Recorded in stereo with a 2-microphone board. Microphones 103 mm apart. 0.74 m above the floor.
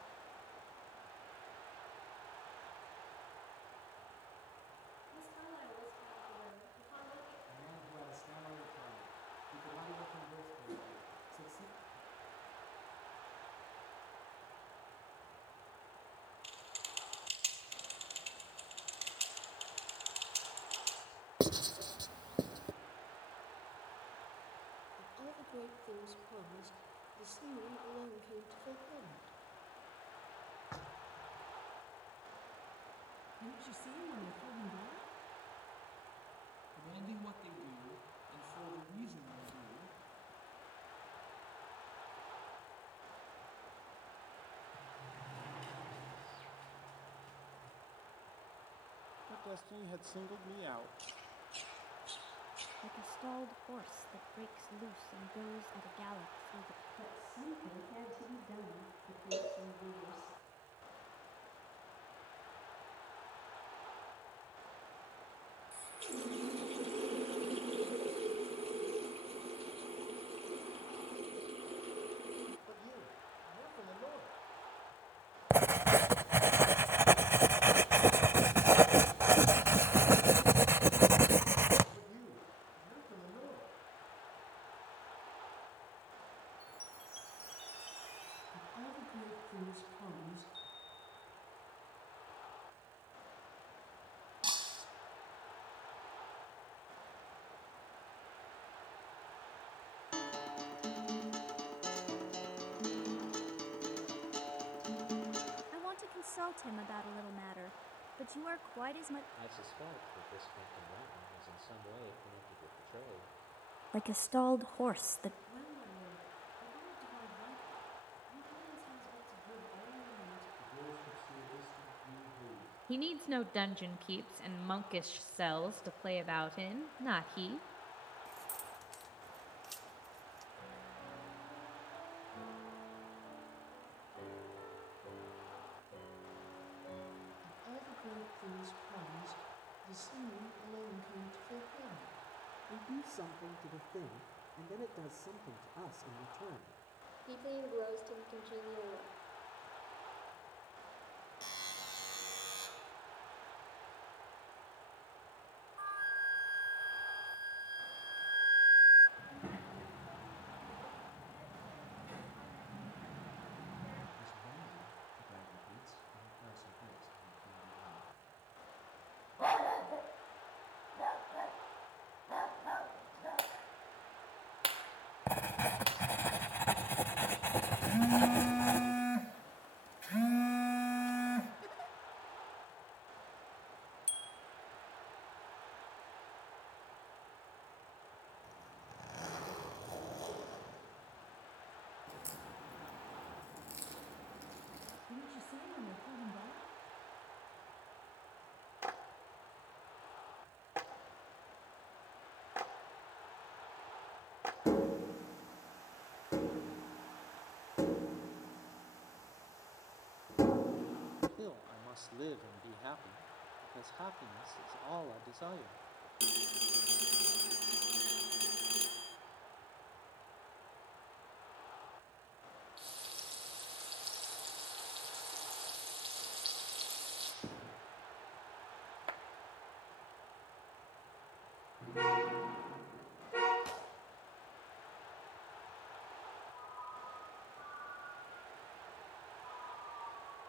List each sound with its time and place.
5.1 s a woman speaking: 60° left (ahead or behind), 9.5 m
7.5 s a man speaking: 30° left (ahead or behind), 5.5 m
10.7 s a whoosh: 40° right (ahead or behind), 4 m
16.4 s typing on a keyboard: 85° right, 4 m
21.4 s writing: 45° right (ahead or behind), 1.0 m
25.0 s a woman speaking: 75° right (ahead or behind), 3 m
30.7 s knocking: 30° left (ahead or behind), 1.6 m
33.4 s a woman speaking: 65° right (ahead or behind), 5.5 m
36.8 s a man speaking: 70° right (ahead or behind), 6 m
39.4 s tearing paper: 60° right (ahead or behind), 2.5 m
44.7 s a sliding door: 10° left (ahead or behind), 6 m
49.3 s a man speaking: 50° right (ahead or behind), 1.3 m
51.0 s chewing: 65° right (ahead or behind), 9.5 m
52.8 s a woman speaking: 10° right (ahead or behind), 1.1 m
57.0 s a woman speaking: centre (ahead or behind), 6.5 m
59.3 s a cowbell: 90° right, 3.5 m
65.7 s a running tap: 75° right (ahead or behind), 1.3 m
72.7 s a man speaking: 45° left (ahead or behind), 3 m
75.5 s writing: 25° right (ahead or behind), 0.5 m
81.9 s a man speaking: 35° left (ahead or behind), 9.5 m
86.6 s a chime: 80° left, 3.5 m
88.5 s a woman speaking: 20° left (ahead or behind), 6 m
90.5 s a chime: centre (ahead or behind), 4 m
94.4 s breaking glass: 55° right (ahead or behind), 3 m
100.1 s a guitar: 10° left (ahead or behind), 1.7 m
105.7 s a woman speaking: 20° right (ahead or behind), 0.7 m
109.4 s a man speaking: 55° right (ahead or behind), 2 m
113.9 s a woman speaking: 20° left (ahead or behind), 0.9 m
115.5 s a woman speaking: 80° left, 7 m
120.6 s a man speaking: 55° left (ahead or behind), 8 m
122.9 s a woman speaking: 10° right (ahead or behind), 1.0 m
128.2 s keys jangling: centre (ahead or behind), 0.8 m
130.6 s a piano: 60° left (ahead or behind), 4 m
137.4 s a woman speaking: 30° right (ahead or behind), 4.5 m
142.7 s a man speaking: 30° right (ahead or behind), 1.8 m
147.3 s a woman speaking: 50° right (ahead or behind), 2.5 m
151.4 s a buzzer: 45° left (ahead or behind), 5 m
155.8 s a flute: 40° right (ahead or behind), 0.7 m
159.2 s a child speaking: 20° right (ahead or behind), 2.5 m
164.2 s a man speaking: 30° left (ahead or behind), 5 m
169.4 s a dog barking: 15° left (ahead or behind), 2 m
173.4 s a clap: 75° right (ahead or behind), 3 m
175.3 s writing: 20° left (ahead or behind), 1.9 m
177.8 s a phone buzzing: 20° left (ahead or behind), 3.5 m
181.6 s a giggle: centre (ahead or behind), 1.5 m
184.1 s a bicycle bell: 70° left (ahead or behind), 2.5 m
188.4 s a zipper: 40° left (ahead or behind), 8.5 m
192.1 s a crack: 25° right (ahead or behind), 3.5 m
195.1 s a woman speaking: 85° right, 3.5 m
198.8 s a clap: 25° right (ahead or behind), 2 m
204.7 s tapping: 30° left (ahead or behind), 1.0 m
211.4 s a man speaking: 45° right (ahead or behind), 1.3 m
216.2 s a phone ringing: 70° right (ahead or behind), 1.5 m
222.8 s frying: 55° right (ahead or behind), 7 m
227.4 s a thud: 20° left (ahead or behind), 6 m
229.1 s a clap: 60° right (ahead or behind), 1.6 m
231.8 s a car horn: 20° left (ahead or behind), 7.5 m
233.7 s tearing paper: 10° right (ahead or behind), 9.5 m
236.5 s a ringtone: 90° left, 9.5 m